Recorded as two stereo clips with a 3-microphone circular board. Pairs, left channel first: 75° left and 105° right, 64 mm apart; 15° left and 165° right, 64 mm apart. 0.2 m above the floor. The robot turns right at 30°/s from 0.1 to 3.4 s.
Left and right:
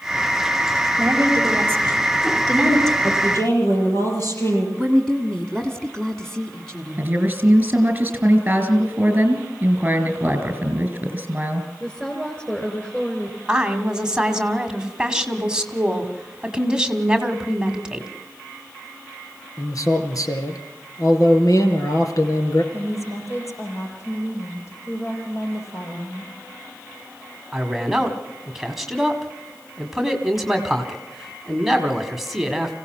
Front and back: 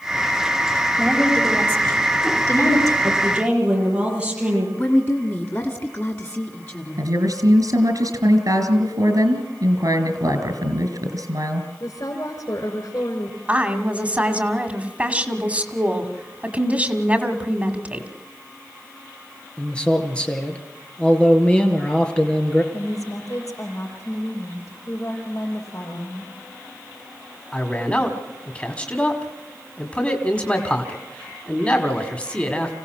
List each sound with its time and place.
1.0 s a woman speaking: 65° right, 5 m; by 2.9 s 10° right, 5 m
3.0 s a woman speaking: 110° left, 7 m; by 4.7 s 120° left, 7 m
4.8 s a woman speaking: 5° right, 1.5 m
7.0 s a woman speaking: 170° right, 3 m
11.8 s a woman speaking: straight ahead, 3 m
13.5 s a woman speaking: 155° right, 1.6 m
19.6 s a man speaking: 85° left, 3 m
22.7 s a woman speaking: 45° left, 6.5 m
27.5 s a man speaking: 25° right, 1.5 m